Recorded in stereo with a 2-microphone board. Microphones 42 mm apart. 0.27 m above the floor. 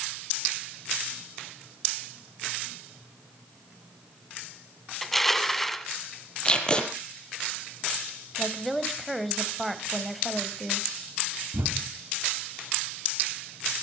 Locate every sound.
5.0 s crushing: 5° left (ahead or behind), 1.0 m
6.5 s tape being pulled: 20° left (ahead or behind), 3.5 m
8.4 s a woman speaking: centre (ahead or behind), 1.7 m
11.5 s an explosion: 60° right (ahead or behind), 2.5 m